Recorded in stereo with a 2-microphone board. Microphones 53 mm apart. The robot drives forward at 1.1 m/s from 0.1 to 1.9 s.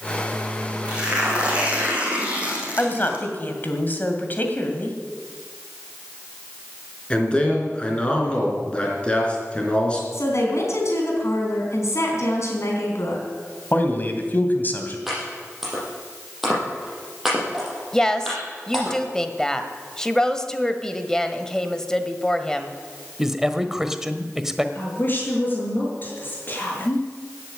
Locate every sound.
0.8 s tearing paper: 20° right (ahead or behind), 5 m; by 3.2 s 25° right (ahead or behind), 4 m
2.8 s a woman speaking: 35° left (ahead or behind), 2.5 m
7.1 s a man speaking: 20° left (ahead or behind), 4 m
10.1 s a woman speaking: 65° left (ahead or behind), 3.5 m
13.7 s a man speaking: 35° left (ahead or behind), 2.5 m
15.1 s chopping: 5° right (ahead or behind), 7 m
17.9 s a woman speaking: 10° left (ahead or behind), 1.3 m
23.2 s a man speaking: 10° right (ahead or behind), 1.2 m
24.8 s a woman speaking: 40° left (ahead or behind), 7 m